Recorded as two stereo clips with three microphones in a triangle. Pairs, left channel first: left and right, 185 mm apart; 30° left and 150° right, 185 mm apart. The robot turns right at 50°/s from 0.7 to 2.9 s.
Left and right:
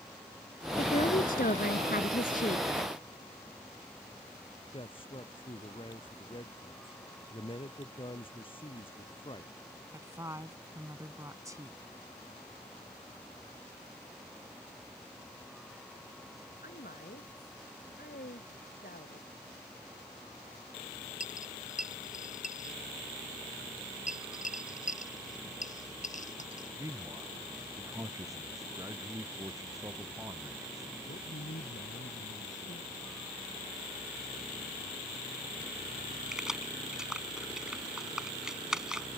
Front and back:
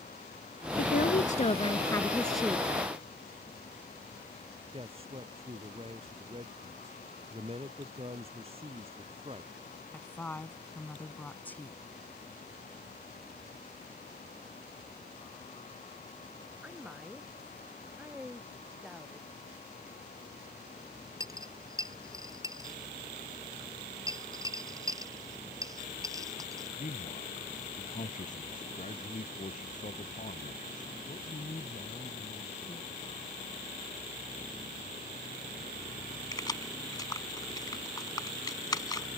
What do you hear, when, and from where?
0.8 s a woman speaking: 40° left; by 2.7 s 135° left
4.7 s a man speaking: 150° left
9.9 s a woman speaking: 40° right
16.6 s a woman speaking: 125° left
21.2 s a dropped coin: 140° left
26.8 s a man speaking: 20° right
31.1 s a man speaking: 85° left
36.3 s keys jangling: 10° right